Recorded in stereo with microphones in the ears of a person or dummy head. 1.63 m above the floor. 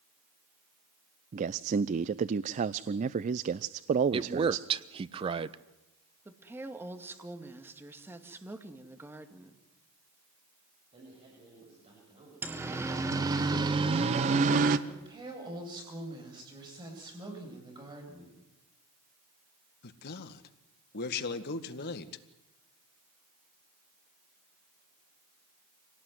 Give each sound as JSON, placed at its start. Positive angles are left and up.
{"t": 1.3, "sound": "a man speaking", "side_deg": -40, "distance_m": 0.6}
{"t": 4.1, "sound": "a man speaking", "side_deg": -25, "distance_m": 0.9}
{"t": 6.2, "sound": "a woman speaking", "side_deg": -10, "distance_m": 2.5}
{"t": 10.9, "sound": "a man speaking", "side_deg": -30, "distance_m": 8.0}
{"t": 12.4, "sound": "a siren", "side_deg": -5, "distance_m": 2.0}
{"t": 14.9, "sound": "a woman speaking", "side_deg": -20, "distance_m": 8.0}
{"t": 19.8, "sound": "a man speaking", "side_deg": 60, "distance_m": 1.9}